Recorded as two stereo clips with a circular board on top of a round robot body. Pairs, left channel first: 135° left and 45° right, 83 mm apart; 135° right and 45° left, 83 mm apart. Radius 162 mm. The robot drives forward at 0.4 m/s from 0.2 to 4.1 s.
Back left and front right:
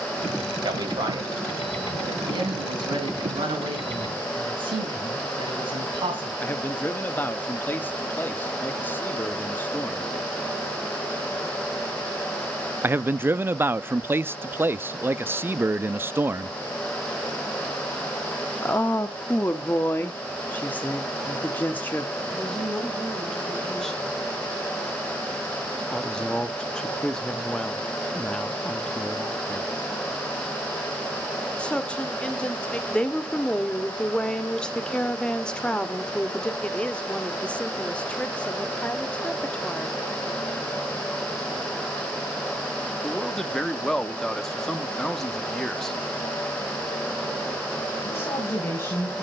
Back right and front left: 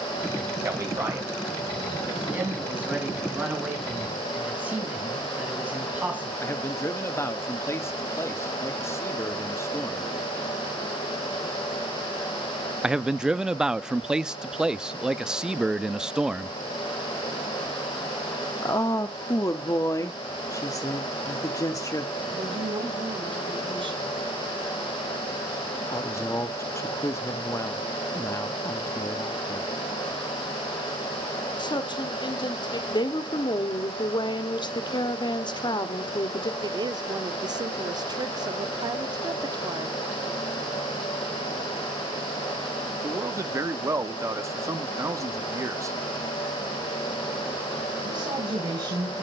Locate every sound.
0.6 s a man speaking: 10° right, 4 m
2.2 s a man speaking: 25° right, 7 m
6.4 s a man speaking: 170° right, 1.5 m
12.8 s a man speaking: 25° right, 0.7 m
18.6 s a woman speaking: 165° right, 1.2 m
22.3 s a woman speaking: 50° left, 4 m
25.9 s a woman speaking: 150° right, 1.0 m
31.6 s a man speaking: 150° right, 1.7 m
32.9 s a woman speaking: 145° right, 1.5 m
36.6 s a woman speaking: 60° left, 1.4 m
43.0 s a man speaking: 55° left, 1.3 m
48.0 s a woman speaking: 75° left, 3 m